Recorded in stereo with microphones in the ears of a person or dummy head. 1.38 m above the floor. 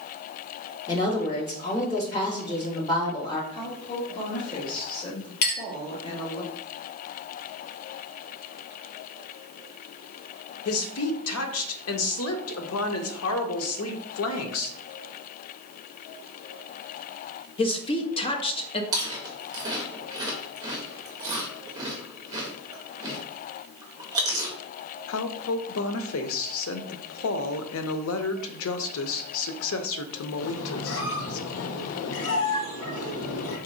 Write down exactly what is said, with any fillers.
In other words, all of those passages in the Bible are how Pope Boniface said to Paul in a letter. His feet touched and slipped upon its horrible sleek flanks. His feet touched and... How Pope Boniface said to Paul in a letter to Justus, successor to Mellitus.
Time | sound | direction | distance
0.9 | a woman speaking | 30° left (ahead or behind) | 1.8 m
3.5 | a woman speaking | 35° left (ahead or behind) | 2 m
5.4 | a clink | 60° left (ahead or behind) | 1.2 m
10.7 | a woman speaking | 70° left (ahead or behind) | 0.7 m
17.6 | a woman speaking | 30° left (ahead or behind) | 0.9 m
18.9 | chewing | 20° right (ahead or behind) | 0.9 m
25.1 | a woman speaking | 70° left (ahead or behind) | 0.6 m
30.4 | a squeak | 75° left (ahead or behind) | 0.7 m